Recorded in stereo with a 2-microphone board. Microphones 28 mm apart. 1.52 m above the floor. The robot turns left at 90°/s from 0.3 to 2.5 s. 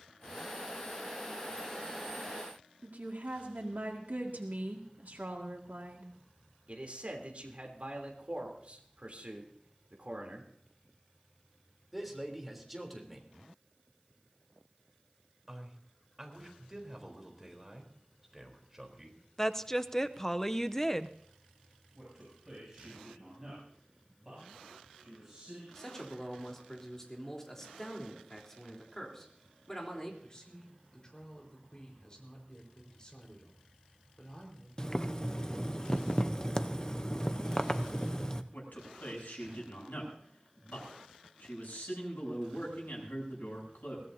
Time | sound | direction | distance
2.8 | a woman speaking | 75° right (ahead or behind) | 2 m
6.7 | a man speaking | 45° right (ahead or behind) | 3.5 m
11.9 | a man speaking | centre (ahead or behind) | 3.5 m
15.5 | a man speaking | 10° right (ahead or behind) | 4 m
19.4 | a woman speaking | 15° left (ahead or behind) | 0.7 m
21.9 | a man speaking | 5° right (ahead or behind) | 8 m
25.8 | a man speaking | 20° left (ahead or behind) | 4 m
30.2 | a woman speaking | 30° left (ahead or behind) | 4.5 m
34.8 | boiling | 25° left (ahead or behind) | 0.8 m
38.5 | a man speaking | 85° left | 8.5 m